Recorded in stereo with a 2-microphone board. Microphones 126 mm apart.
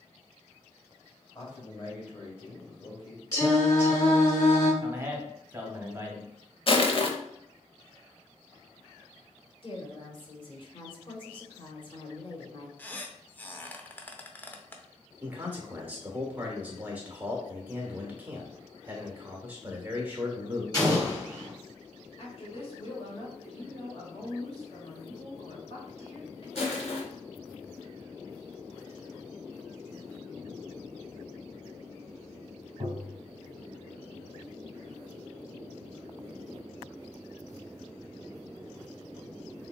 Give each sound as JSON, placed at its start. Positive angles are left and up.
{"t": 1.4, "sound": "a man speaking", "side_deg": 40, "distance_m": 2.5}
{"t": 3.3, "sound": "singing", "side_deg": 25, "distance_m": 2.0}
{"t": 4.8, "sound": "a man speaking", "side_deg": -20, "distance_m": 1.0}
{"t": 6.7, "sound": "crushing", "side_deg": 45, "distance_m": 0.7}
{"t": 9.6, "sound": "a woman speaking", "side_deg": 40, "distance_m": 1.3}
{"t": 12.8, "sound": "a squeak", "side_deg": 15, "distance_m": 0.6}
{"t": 15.2, "sound": "a man speaking", "side_deg": -15, "distance_m": 1.3}
{"t": 20.7, "sound": "an explosion", "side_deg": 30, "distance_m": 2.5}
{"t": 22.2, "sound": "a woman speaking", "side_deg": 50, "distance_m": 1.9}
{"t": 26.6, "sound": "crushing", "side_deg": 55, "distance_m": 2.5}
{"t": 32.8, "sound": "tapping", "side_deg": -35, "distance_m": 1.1}